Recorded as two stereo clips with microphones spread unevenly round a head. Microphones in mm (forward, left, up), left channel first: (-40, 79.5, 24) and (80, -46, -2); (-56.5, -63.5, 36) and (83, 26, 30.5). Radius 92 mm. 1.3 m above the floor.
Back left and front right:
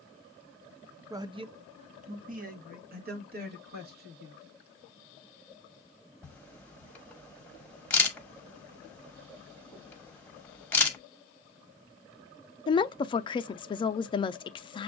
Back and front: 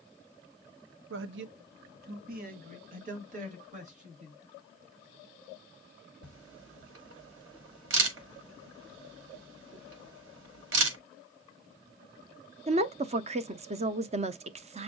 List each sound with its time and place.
1.1 s a man speaking: 30° left, 0.6 m; by 4.3 s 15° right, 2 m
6.2 s a camera shutter: 55° left, 1.2 m
12.7 s a woman speaking: 70° left, 0.5 m